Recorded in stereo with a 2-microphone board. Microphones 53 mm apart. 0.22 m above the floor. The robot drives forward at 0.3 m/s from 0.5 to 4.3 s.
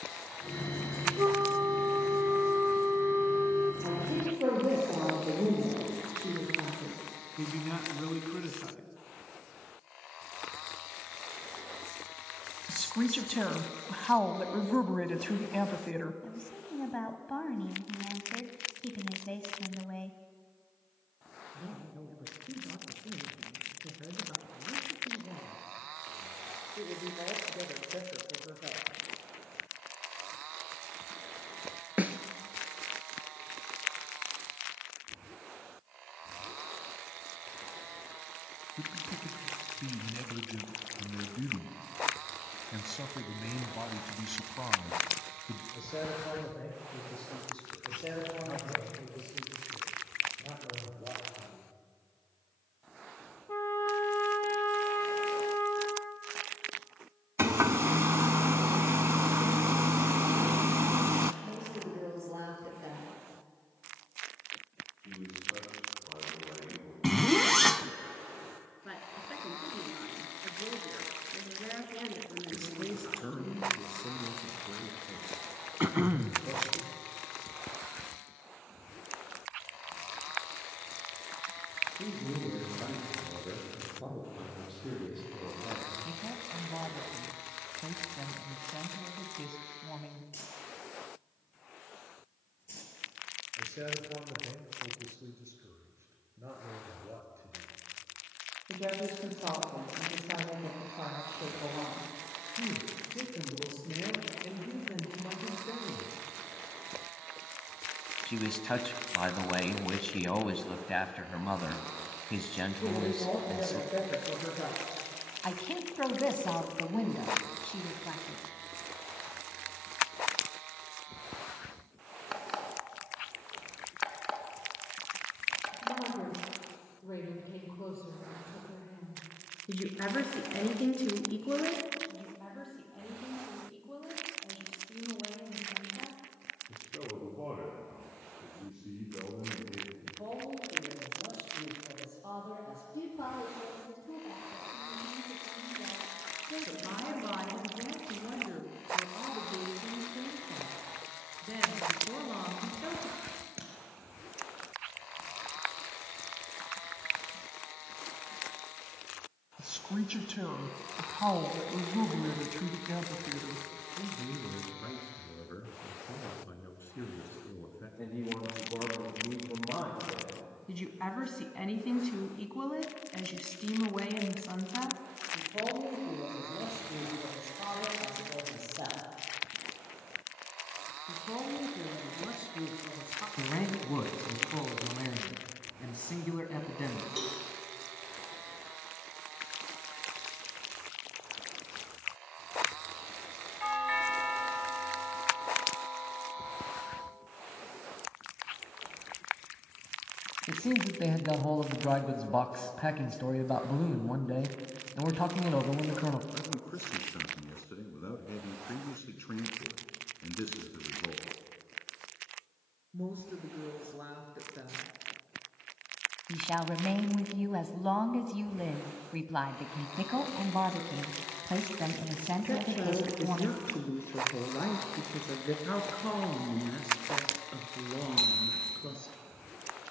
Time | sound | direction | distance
1.2 | a flute | 45° right (ahead or behind) | 0.5 m
3.8 | a woman speaking | 70° right (ahead or behind) | 5.5 m
7.4 | a man speaking | 5° left (ahead or behind) | 1.5 m
12.7 | a woman speaking | 5° left (ahead or behind) | 1.0 m
16.2 | a woman speaking | 20° left (ahead or behind) | 1.2 m
21.5 | a man speaking | 10° right (ahead or behind) | 3 m
26.8 | a woman speaking | 60° right (ahead or behind) | 3 m
32.0 | a snare drum | 35° right (ahead or behind) | 0.8 m
38.8 | a man speaking | centre (ahead or behind) | 1.1 m
45.7 | a man speaking | 20° left (ahead or behind) | 7.5 m
47.8 | a man speaking | 25° right (ahead or behind) | 5.5 m
53.5 | a trumpet | 45° left (ahead or behind) | 1.6 m
57.4 | a hair dryer | 60° right (ahead or behind) | 0.5 m
61.4 | a woman speaking | 60° right (ahead or behind) | 5.5 m
65.0 | a man speaking | 65° right (ahead or behind) | 9 m
67.0 | a zipper | 5° left (ahead or behind) | 0.6 m
68.8 | a woman speaking | 10° left (ahead or behind) | 3 m
72.5 | a man speaking | 5° left (ahead or behind) | 3 m
75.8 | throat clearing | 45° right (ahead or behind) | 0.9 m
82.0 | a man speaking | centre (ahead or behind) | 7 m
86.0 | a woman speaking | 15° left (ahead or behind) | 1.4 m
90.3 | crumpling | 45° left (ahead or behind) | 5 m
93.6 | a man speaking | 60° right (ahead or behind) | 3 m
98.7 | a woman speaking | 75° right (ahead or behind) | 6 m
102.6 | a man speaking | 15° left (ahead or behind) | 5 m
108.2 | a man speaking | 10° left (ahead or behind) | 1.3 m
112.8 | a woman speaking | 35° left (ahead or behind) | 3.5 m
115.4 | a woman speaking | 25° left (ahead or behind) | 1.6 m
122.3 | an alarm clock | centre (ahead or behind) | 1.4 m
125.8 | a woman speaking | 80° left | 5.5 m
129.7 | a woman speaking | 30° left (ahead or behind) | 2.5 m
132.1 | a woman speaking | 5° left (ahead or behind) | 5.5 m
136.7 | a man speaking | 25° right (ahead or behind) | 5.5 m
140.0 | a man speaking | 60° right (ahead or behind) | 8 m
142.9 | a woman speaking | 65° left (ahead or behind) | 5.5 m
146.7 | a woman speaking | 20° right (ahead or behind) | 3.5 m
153.3 | a crack | 55° right (ahead or behind) | 3 m
159.6 | a woman speaking | 15° right (ahead or behind) | 1.2 m
164.0 | a man speaking | 50° left (ahead or behind) | 3 m
168.0 | a man speaking | 30° left (ahead or behind) | 7.5 m
170.7 | a woman speaking | 15° left (ahead or behind) | 1.9 m
175.3 | a man speaking | 75° right (ahead or behind) | 6.5 m
181.1 | a man speaking | 25° right (ahead or behind) | 2 m
183.4 | a man speaking | 30° left (ahead or behind) | 2 m
187.2 | a cowbell | centre (ahead or behind) | 6.5 m
193.6 | a doorbell | 20° right (ahead or behind) | 2 m
200.5 | a man speaking | 20° left (ahead or behind) | 1.1 m
206.3 | a man speaking | 55° left (ahead or behind) | 1.9 m
212.9 | a woman speaking | 45° right (ahead or behind) | 2.5 m
216.3 | a woman speaking | 5° right (ahead or behind) | 1.0 m
220.0 | a woman speaking | 35° right (ahead or behind) | 1.4 m
222.5 | a woman speaking | 50° left (ahead or behind) | 3 m
225.7 | a woman speaking | 20° left (ahead or behind) | 2.5 m
228.2 | a bicycle bell | 25° left (ahead or behind) | 5.5 m